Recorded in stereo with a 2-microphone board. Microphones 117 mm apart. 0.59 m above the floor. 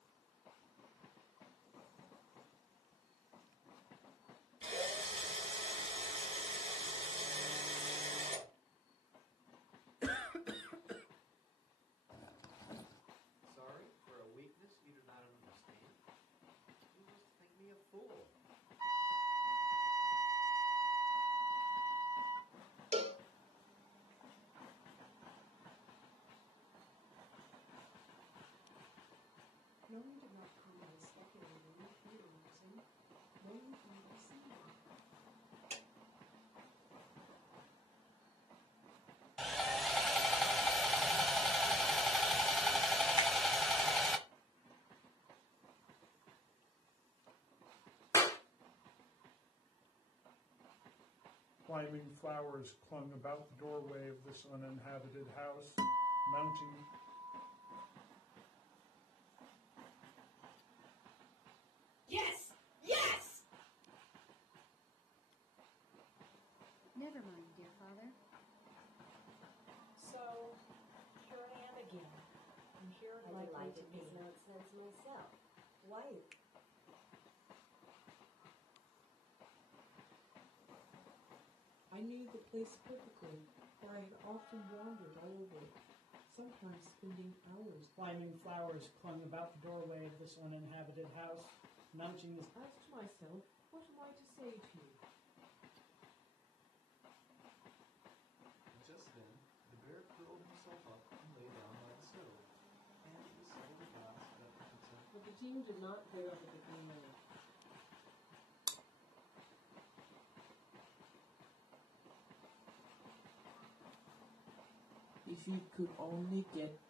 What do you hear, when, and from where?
4.6 s a drill: 70° right (ahead or behind), 2.5 m
10.0 s a cough: 5° right (ahead or behind), 0.7 m
12.1 s a zipper: 30° left (ahead or behind), 0.7 m
13.5 s a man speaking: 20° right (ahead or behind), 3 m
18.8 s a trumpet: 30° right (ahead or behind), 0.5 m
22.9 s a cowbell: 60° right (ahead or behind), 0.7 m
29.9 s a woman speaking: 60° right (ahead or behind), 2.5 m
35.7 s a clap: 65° right (ahead or behind), 2.5 m
39.4 s sawing: centre (ahead or behind), 1.0 m
43.2 s a finger snap: 35° right (ahead or behind), 1.1 m
48.1 s a clap: 25° left (ahead or behind), 1.0 m
51.7 s a man speaking: 20° left (ahead or behind), 1.2 m
55.8 s a guitar: 30° right (ahead or behind), 0.5 m
62.1 s a shout: 70° right (ahead or behind), 3 m
67.0 s a woman speaking: 20° left (ahead or behind), 0.8 m
70.0 s a woman speaking: 75° right (ahead or behind), 2.5 m
73.2 s a woman speaking: 70° right (ahead or behind), 2.5 m
76.3 s a finger snap: centre (ahead or behind), 0.7 m
81.9 s a woman speaking: 60° right (ahead or behind), 2.5 m
88.0 s a man speaking: 65° right (ahead or behind), 1.7 m
92.5 s a woman speaking: 15° right (ahead or behind), 1.4 m
98.7 s a man speaking: 15° right (ahead or behind), 3.5 m
105.1 s a woman speaking: 40° left (ahead or behind), 1.6 m
108.7 s chewing: 30° right (ahead or behind), 0.6 m
115.3 s a woman speaking: 25° right (ahead or behind), 0.9 m